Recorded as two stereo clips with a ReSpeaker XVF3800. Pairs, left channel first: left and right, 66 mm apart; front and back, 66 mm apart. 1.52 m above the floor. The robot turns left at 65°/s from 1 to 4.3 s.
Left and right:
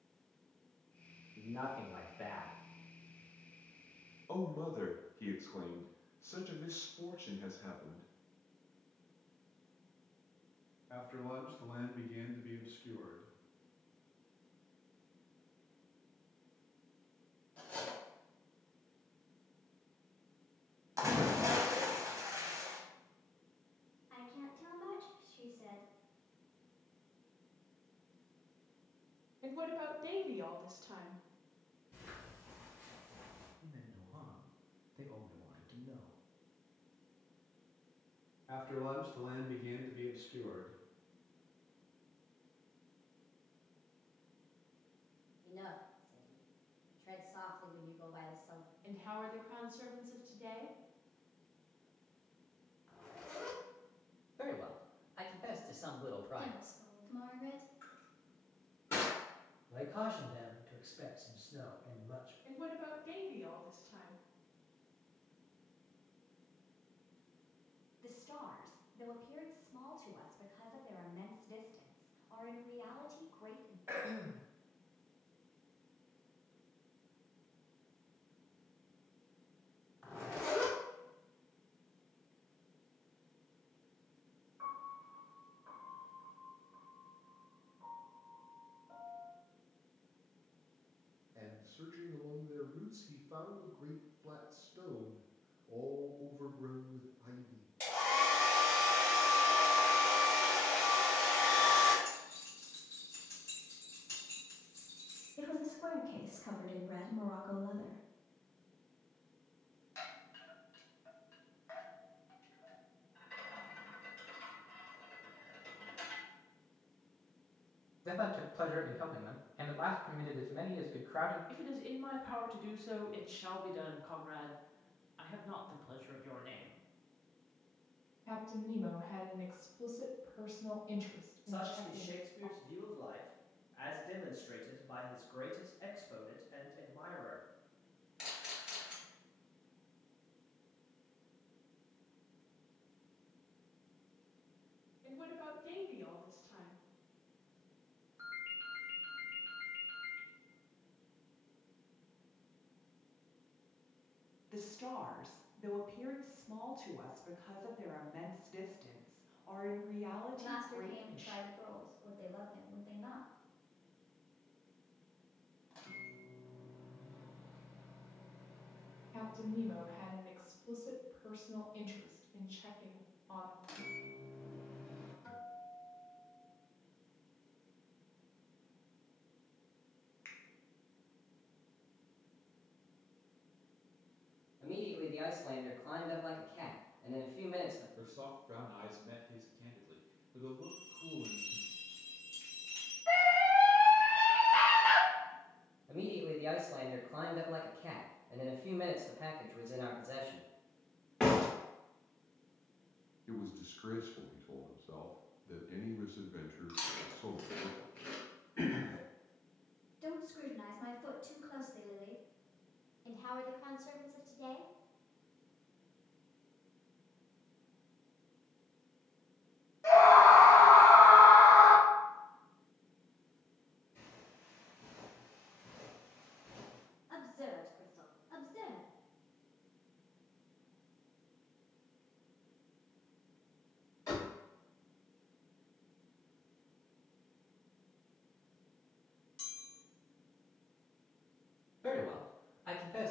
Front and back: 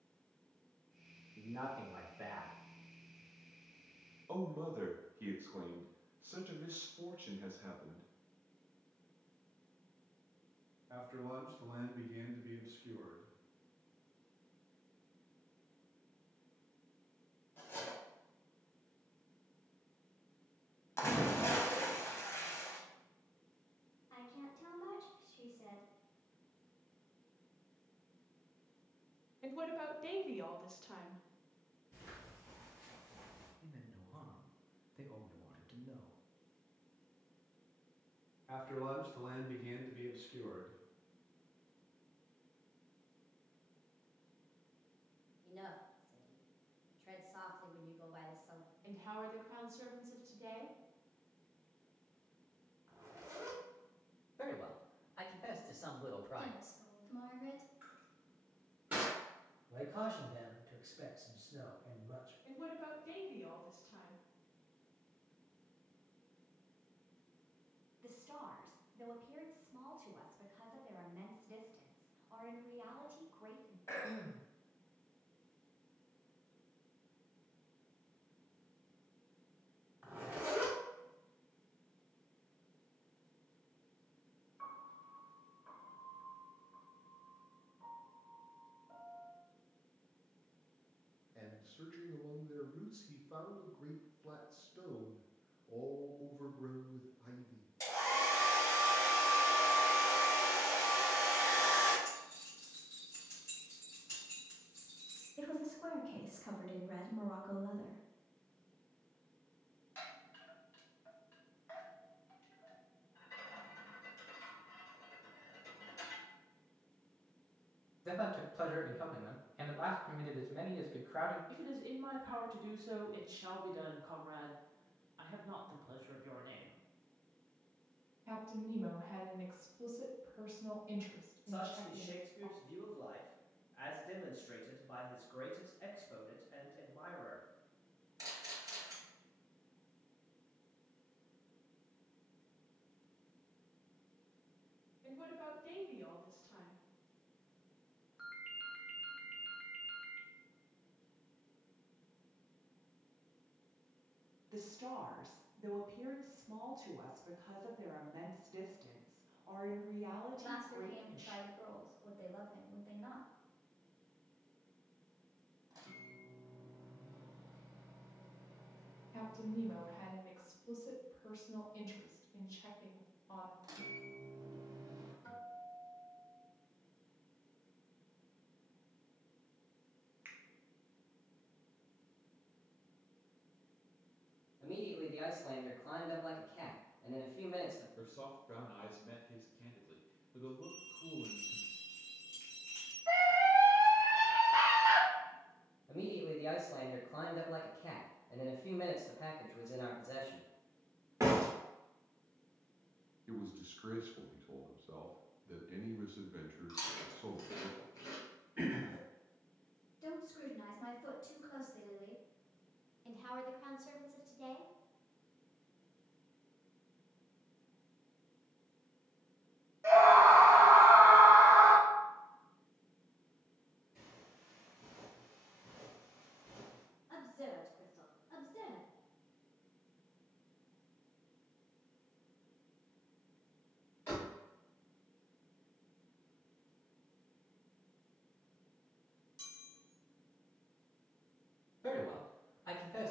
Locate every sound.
1.4 s a man speaking: 130° right, 1.2 m; by 2.5 s 150° left, 1.2 m
4.3 s a man speaking: 125° left, 0.7 m
10.9 s a man speaking: 150° left, 0.8 m
17.6 s cutlery clinking: 30° left, 0.7 m
21.0 s a splash: 50° right, 0.6 m
24.1 s a woman speaking: 30° left, 1.3 m
29.4 s a woman speaking: 85° right, 0.5 m
31.9 s footsteps: 45° left, 2.0 m; by 33.5 s 90° left, 1.5 m
33.6 s a man speaking: 95° right, 0.7 m
38.5 s a man speaking: 75° left, 1.4 m
45.4 s a woman speaking: 90° left, 0.8 m
48.8 s a woman speaking: 150° right, 0.8 m
52.9 s a zipper: 165° left, 1.6 m
54.4 s a man speaking: 55° left, 1.9 m
56.4 s a woman speaking: 35° left, 0.9 m
57.8 s crushing: 120° left, 1.3 m
59.7 s a man speaking: 175° right, 0.7 m
62.4 s a woman speaking: 25° left, 1.2 m
68.0 s a woman speaking: 115° left, 0.8 m
73.9 s throat clearing: 40° right, 0.7 m
80.0 s a zipper: 145° left, 1.5 m
84.6 s a piano: 95° right, 1.5 m
91.3 s a man speaking: 80° right, 0.5 m
97.8 s a hair dryer: 30° left, 1.6 m
102.0 s keys jangling: 50° left, 1.7 m
105.4 s a woman speaking: 75° left, 0.9 m
110.0 s a chime: 50° left, 1.0 m
113.2 s a rattle: 20° left, 1.5 m
118.0 s a man speaking: 90° left, 1.3 m
121.5 s a woman speaking: 175° left, 0.6 m
128.3 s a woman speaking: 125° left, 0.8 m
131.5 s a man speaking: 60° left, 0.8 m
138.2 s a camera shutter: 165° right, 1.0 m
145.0 s a woman speaking: 70° left, 1.9 m
148.2 s a ringtone: 105° right, 0.7 m
154.5 s a woman speaking: 170° left, 0.8 m
160.3 s a woman speaking: 50° left, 2.0 m
165.7 s a microwave: 165° left, 1.3 m
169.1 s a woman speaking: 35° left, 1.5 m
173.6 s a microwave: 165° left, 0.5 m
175.2 s a guitar: 45° left, 2.0 m
180.2 s a finger snap: 130° left, 0.5 m
184.6 s a man speaking: 50° left, 1.3 m
188.0 s a man speaking: 70° right, 0.5 m
190.6 s a bell: 100° left, 1.3 m
193.1 s a scream: 155° left, 0.9 m
195.9 s a man speaking: 30° right, 0.6 m
201.2 s a door slam: 170° left, 0.9 m
203.3 s a man speaking: 130° left, 0.6 m
206.7 s chewing: 20° left, 0.8 m
208.6 s throat clearing: 125° left, 1.3 m
210.0 s a woman speaking: 20° left, 2.0 m
213.1 s a woman speaking: 95° left, 0.6 m
219.8 s a scream: 130° left, 1.0 m
223.9 s footsteps: 105° left, 1.6 m; by 226.8 s 30° left, 2 m
227.1 s a woman speaking: 40° left, 1.2 m
234.1 s a door slam: 55° left, 1.8 m
239.4 s a chime: 165° left, 1.3 m
241.8 s a man speaking: 30° left, 1.9 m